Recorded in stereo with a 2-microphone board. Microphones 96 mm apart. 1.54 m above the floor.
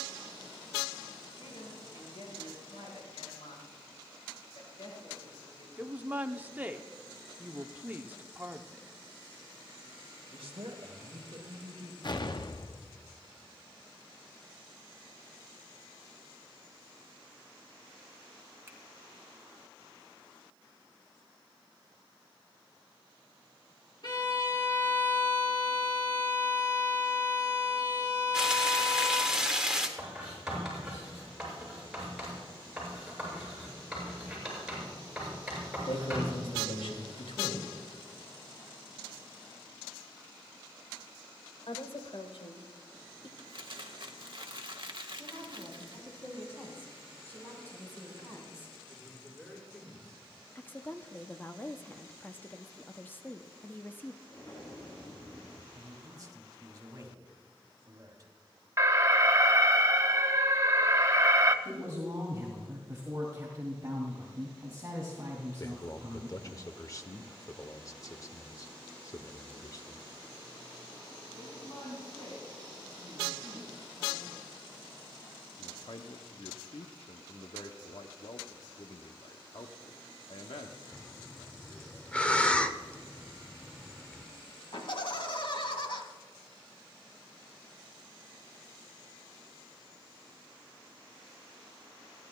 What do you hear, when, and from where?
1.4 s a man speaking: 80° left, 5.5 m
5.8 s a woman speaking: 20° right (ahead or behind), 0.7 m
10.3 s a man speaking: 60° right (ahead or behind), 1.2 m
12.0 s an explosion: 50° left (ahead or behind), 0.5 m
18.7 s a finger snap: 25° right (ahead or behind), 1.6 m
24.0 s a violin: 50° left (ahead or behind), 2 m
28.3 s frying: 10° right (ahead or behind), 1.3 m
30.0 s writing: 5° right (ahead or behind), 6.5 m
35.9 s a man speaking: 75° left (ahead or behind), 2.5 m
41.7 s a woman speaking: 70° left (ahead or behind), 1.3 m
43.4 s crumpling: 55° right (ahead or behind), 1.0 m
45.2 s a woman speaking: 25° left (ahead or behind), 4.5 m
48.9 s a man speaking: 5° left (ahead or behind), 5.5 m
50.5 s a woman speaking: 20° left (ahead or behind), 0.6 m
54.3 s an explosion: 35° left (ahead or behind), 1.3 m
55.7 s a man speaking: 35° right (ahead or behind), 2 m
58.8 s an alarm: 30° right (ahead or behind), 0.6 m
61.6 s a man speaking: 30° right (ahead or behind), 2.5 m
65.6 s a man speaking: 35° left (ahead or behind), 0.8 m
71.4 s a woman speaking: 55° left (ahead or behind), 4.5 m
75.6 s a man speaking: 70° left (ahead or behind), 0.7 m
80.9 s breathing: 15° left (ahead or behind), 0.8 m
84.7 s laughter: 60° left (ahead or behind), 2 m